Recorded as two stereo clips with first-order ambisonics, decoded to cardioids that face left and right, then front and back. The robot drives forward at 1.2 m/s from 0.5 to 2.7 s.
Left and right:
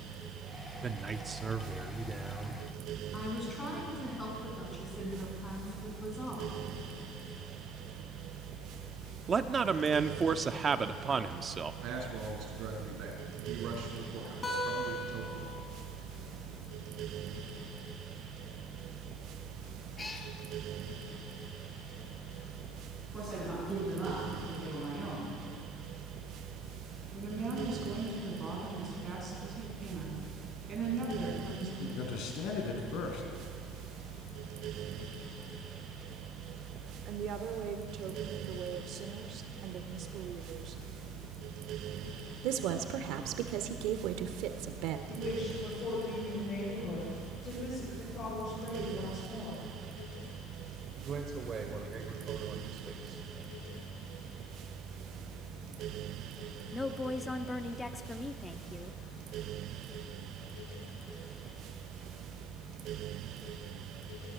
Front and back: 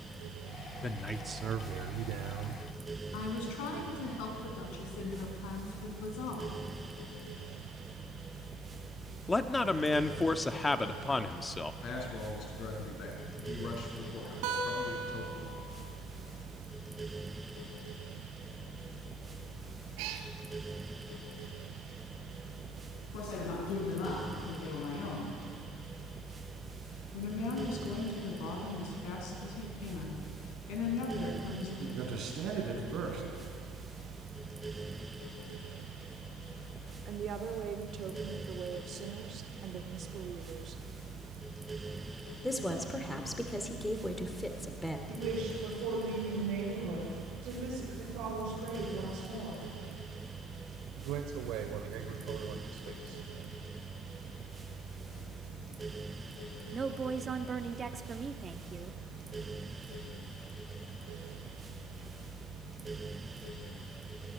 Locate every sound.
0.8 s a man speaking: 35° right, 0.9 m; by 2.6 s 170° right, 2 m
3.1 s a woman speaking: 10° left, 6 m
9.3 s a man speaking: 60° right, 0.7 m
11.8 s a man speaking: 45° right, 5.5 m
14.4 s a guitar: 165° left, 4.5 m
20.0 s a cat meowing: 165° left, 2.5 m
23.1 s a woman speaking: 5° right, 6.5 m
27.1 s a woman speaking: 20° right, 6.5 m
31.8 s a man speaking: 125° left, 5 m
37.0 s a woman speaking: 130° right, 1.6 m
42.4 s a woman speaking: 80° right, 1.5 m
45.1 s a woman speaking: 150° left, 8.5 m
51.0 s a man speaking: 155° right, 2 m
56.7 s a woman speaking: 150° left, 0.9 m